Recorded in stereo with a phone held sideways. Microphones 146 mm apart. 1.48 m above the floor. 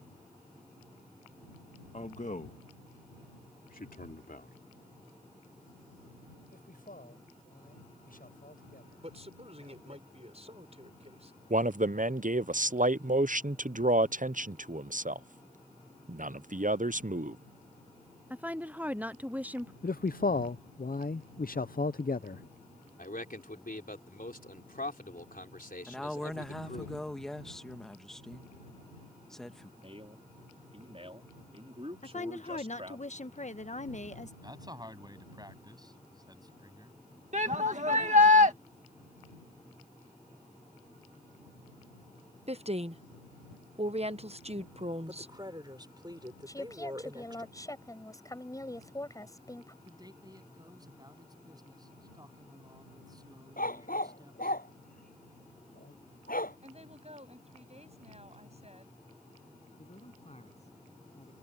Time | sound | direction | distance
1.9 | a man speaking | 50° left (ahead or behind) | ?
6.5 | a man speaking | 80° left | ?
9.0 | a man speaking | 45° right (ahead or behind) | ?
11.5 | a man speaking | 65° right (ahead or behind) | ?
18.3 | a woman speaking | 10° right (ahead or behind) | ?
19.8 | a man speaking | 80° left | ?
23.0 | a man speaking | 80° left | ?
25.9 | a woman speaking | 5° left (ahead or behind) | ?
29.8 | a man speaking | 45° right (ahead or behind) | ?
32.0 | a woman speaking | 55° left (ahead or behind) | ?
34.4 | a man speaking | 30° right (ahead or behind) | ?
37.3 | a shout | 55° right (ahead or behind) | ?
42.5 | a woman speaking | 45° right (ahead or behind) | ?
45.1 | a woman speaking | 30° right (ahead or behind) | ?
46.5 | a woman speaking | 25° left (ahead or behind) | ?
49.9 | a man speaking | 25° right (ahead or behind) | ?
53.6 | a dog barking | 75° left (ahead or behind) | ?
56.6 | a woman speaking | 45° right (ahead or behind) | ?
59.8 | a man speaking | 50° left (ahead or behind) | ?